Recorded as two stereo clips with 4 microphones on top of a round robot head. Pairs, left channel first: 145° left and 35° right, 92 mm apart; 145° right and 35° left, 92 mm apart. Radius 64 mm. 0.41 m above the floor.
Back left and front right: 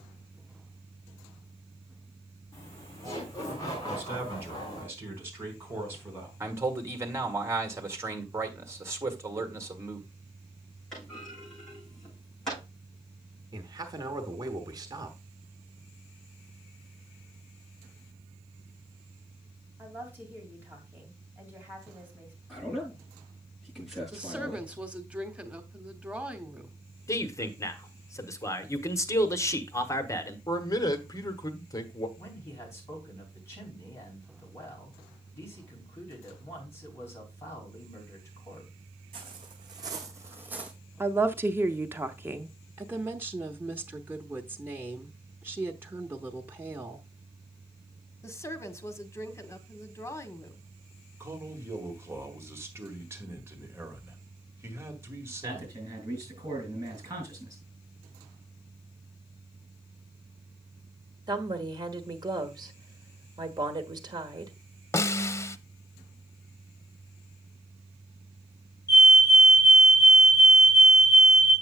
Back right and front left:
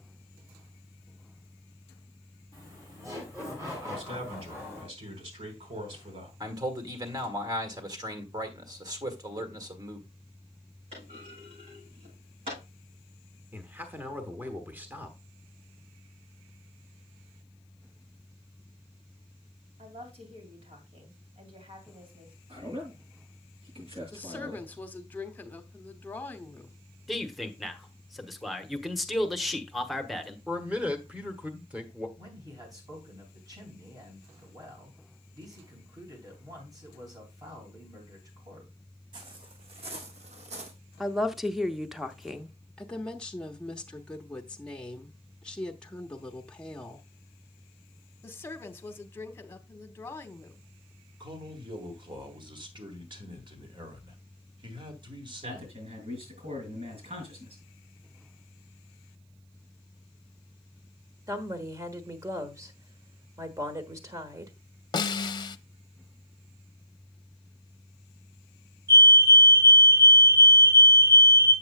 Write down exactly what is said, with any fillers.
Scavenger, I steered a straight course for the... I'm told that even now my eyes have a strange brightness, a swift alertness of movement. In half an hour the way will be stopped. I love to hear you talking, and your happiness makes... I don't know. He confessed. The servants wasn't drinking up in the drawing room. Do you think now, said the squire, you can steal the sheet off our bed and... For a minute, Peter couldn't think what... When he had spoken of the chimney and the well, Deasy concluded at once it was a foully murdered corpse. I love to hear you talking. At the mention of Mister Goodwood's name, she had turned a little pale. The servants wasn't drinking up in the drawing room. Colonel Yellowclaw was a sturdy tenant in Erin. He had three sons. Pathogen had reached a chord in the man's consciousness. Somebody handed me gloves. My bonnet was tied.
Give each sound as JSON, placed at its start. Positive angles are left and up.
{"t": 2.5, "sound": "laughter", "azimuth_deg": 90, "distance_m": 4.0}
{"t": 3.8, "sound": "a man speaking", "azimuth_deg": 30, "distance_m": 4.0}
{"t": 6.4, "sound": "a man speaking", "azimuth_deg": 15, "distance_m": 2.0}
{"t": 10.9, "sound": "a clunk", "azimuth_deg": 60, "distance_m": 8.0}
{"t": 13.5, "sound": "a man speaking", "azimuth_deg": -25, "distance_m": 1.1}
{"t": 19.8, "sound": "a woman speaking", "azimuth_deg": 35, "distance_m": 2.5}
{"t": 22.5, "sound": "a man speaking", "azimuth_deg": 55, "distance_m": 7.5}
{"t": 24.1, "sound": "a woman speaking", "azimuth_deg": -95, "distance_m": 1.3}
{"t": 27.1, "sound": "a man speaking", "azimuth_deg": 125, "distance_m": 1.2}
{"t": 30.5, "sound": "a man speaking", "azimuth_deg": 110, "distance_m": 1.4}
{"t": 32.2, "sound": "a man speaking", "azimuth_deg": 85, "distance_m": 4.0}
{"t": 39.1, "sound": "footsteps", "azimuth_deg": 0, "distance_m": 1.9}
{"t": 41.0, "sound": "a woman speaking", "azimuth_deg": -50, "distance_m": 0.9}
{"t": 42.8, "sound": "a woman speaking", "azimuth_deg": -75, "distance_m": 0.9}
{"t": 48.2, "sound": "a woman speaking", "azimuth_deg": 175, "distance_m": 1.0}
{"t": 51.2, "sound": "a man speaking", "azimuth_deg": 20, "distance_m": 2.0}
{"t": 55.4, "sound": "a man speaking", "azimuth_deg": 25, "distance_m": 6.0}
{"t": 61.3, "sound": "a woman speaking", "azimuth_deg": -10, "distance_m": 1.4}
{"t": 64.9, "sound": "a snare drum", "azimuth_deg": -165, "distance_m": 0.7}
{"t": 68.9, "sound": "a fire alarm", "azimuth_deg": 95, "distance_m": 4.0}